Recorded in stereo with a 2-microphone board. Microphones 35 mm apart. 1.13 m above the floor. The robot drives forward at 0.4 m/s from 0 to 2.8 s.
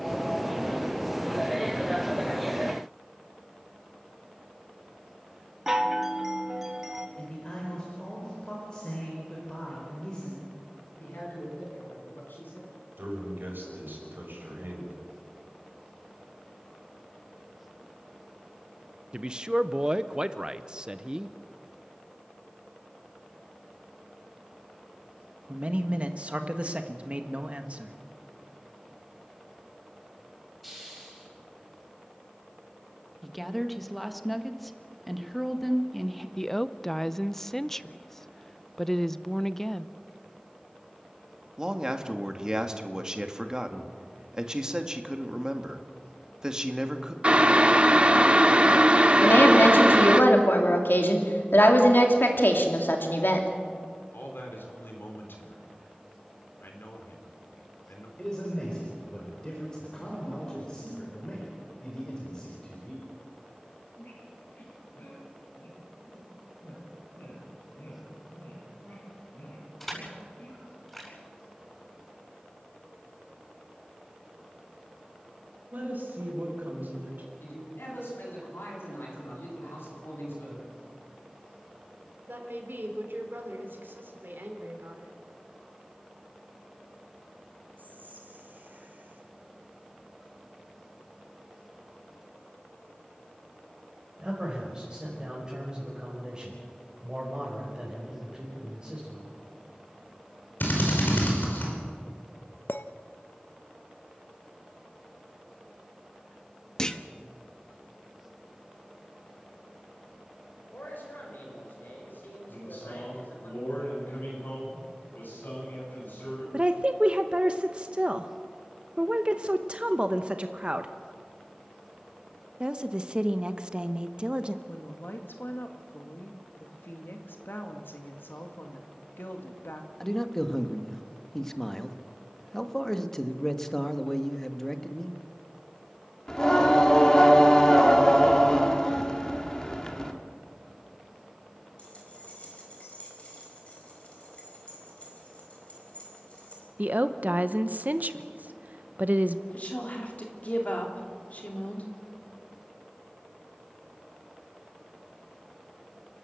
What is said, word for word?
And the animals all stopped saying goodbye and listened. He had to admit what she said. Observing guest has touched her hand. To be sure, boy, quite right, said he. For many minutes, Sarka the Second made no answer. He gathered his last nuggets and hurled them in. The oak dies in centuries, but it is born again. Long afterward, he asked her what she had forgotten, and she said she couldn't remember, that she never could. I may have mentioned to you on a former occasion that I was in expectation of such an event. All that is only momentary. I know him. I know. It is amazing what a difference the common knowledge of the secret will make in the intimacy of two people. Let us see what comes of it. Did you ever spend a quieter night in our little house at Hollingsburg? That may be, but your brother is excessively angry about it. Now perhaps set down terms of accommodation, more moderate than have hitherto been insisted on. But I think we had better sit still, for one gets so tumbled in such a crowd. Those of the city next day made diligent. When the lights went up fully, the phoenix balancing itself on the gilded back. I do not feel hungry now, he smiled. How far is it to the Red Star the way you have directed me? The oak dies in centuries, but it is... She'll have to give up, she moaned.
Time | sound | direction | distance
5.7 | a chime | 20° right (ahead or behind) | 1.6 m
7.2 | a man speaking | 25° left (ahead or behind) | 4.5 m
11.0 | a man speaking | 65° left (ahead or behind) | 8 m
13.0 | a man speaking | 70° right (ahead or behind) | 7 m
19.1 | a man speaking | 20° right (ahead or behind) | 0.7 m
25.5 | a man speaking | 35° right (ahead or behind) | 1.6 m
30.6 | a hiss | 5° left (ahead or behind) | 6 m
33.2 | a woman speaking | centre (ahead or behind) | 1.2 m
36.4 | a woman speaking | 10° left (ahead or behind) | 0.6 m
41.6 | a man speaking | 15° right (ahead or behind) | 1.6 m
47.2 | boiling | 30° right (ahead or behind) | 0.9 m
49.2 | a woman speaking | 70° left (ahead or behind) | 2.5 m
54.1 | a man speaking | 80° left | 3.5 m
58.2 | a man speaking | 25° left (ahead or behind) | 4.5 m
64.0 | a squeak | 60° left (ahead or behind) | 9 m
69.8 | crushing | 5° left (ahead or behind) | 8.5 m
75.7 | a woman speaking | 55° right (ahead or behind) | 5 m
77.4 | a man speaking | 85° left | 9 m
82.3 | a woman speaking | 75° right (ahead or behind) | 4 m
87.8 | whispering | 60° right (ahead or behind) | 4 m
94.2 | a man speaking | 20° right (ahead or behind) | 5 m
100.6 | a drill | 65° left (ahead or behind) | 5.5 m
102.7 | a clink | 65° left (ahead or behind) | 0.8 m
106.8 | a clunk | 20° left (ahead or behind) | 0.9 m
110.7 | a man speaking | 70° left (ahead or behind) | 5.5 m
112.5 | a man speaking | 60° left (ahead or behind) | 8 m
116.5 | a woman speaking | 35° right (ahead or behind) | 0.8 m
122.6 | a woman speaking | 25° right (ahead or behind) | 0.9 m
124.7 | a woman speaking | 70° left (ahead or behind) | 1.9 m
130.0 | a man speaking | 10° left (ahead or behind) | 1.2 m
136.3 | singing | 20° left (ahead or behind) | 1.7 m
141.8 | keys jangling | 40° left (ahead or behind) | 4.5 m
146.8 | a woman speaking | 45° right (ahead or behind) | 0.9 m
149.5 | a woman speaking | 45° left (ahead or behind) | 3 m